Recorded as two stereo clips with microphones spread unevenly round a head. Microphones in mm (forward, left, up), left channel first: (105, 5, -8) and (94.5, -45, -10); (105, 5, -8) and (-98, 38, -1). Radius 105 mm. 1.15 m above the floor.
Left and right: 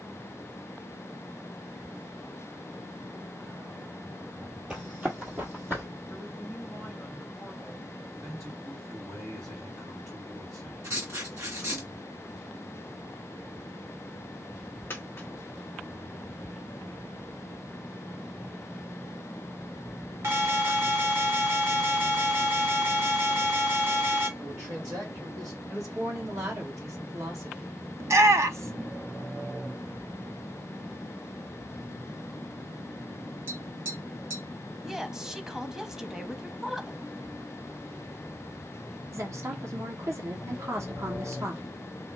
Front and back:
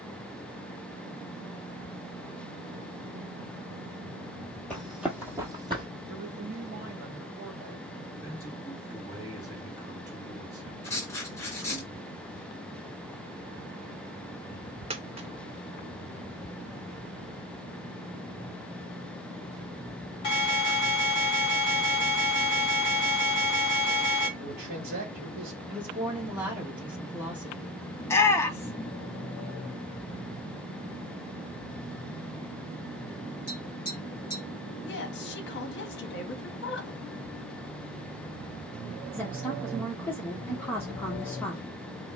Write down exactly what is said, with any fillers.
I was born in the latter with decent philosophy. Ass! Yes, she called yesterday with her father. Zepstock was more inquisitive and caused upon this fun.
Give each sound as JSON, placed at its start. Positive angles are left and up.
{"t": 4.7, "sound": "running footsteps", "azimuth_deg": -90, "distance_m": 1.2}
{"t": 6.1, "sound": "a woman speaking", "azimuth_deg": 160, "distance_m": 1.0}
{"t": 8.2, "sound": "a man speaking", "azimuth_deg": -115, "distance_m": 1.7}
{"t": 10.8, "sound": "writing", "azimuth_deg": -85, "distance_m": 1.9}
{"t": 14.9, "sound": "a dropped coin", "azimuth_deg": 120, "distance_m": 0.7}
{"t": 20.2, "sound": "an alarm", "azimuth_deg": -75, "distance_m": 1.8}
{"t": 24.4, "sound": "a man speaking", "azimuth_deg": -140, "distance_m": 1.4}
{"t": 25.7, "sound": "a woman speaking", "azimuth_deg": -105, "distance_m": 1.8}
{"t": 28.0, "sound": "a shout", "azimuth_deg": -85, "distance_m": 0.6}
{"t": 33.5, "sound": "tapping", "azimuth_deg": -65, "distance_m": 2.0}
{"t": 34.8, "sound": "a woman speaking", "azimuth_deg": -25, "distance_m": 0.9}
{"t": 39.1, "sound": "a woman speaking", "azimuth_deg": -90, "distance_m": 0.9}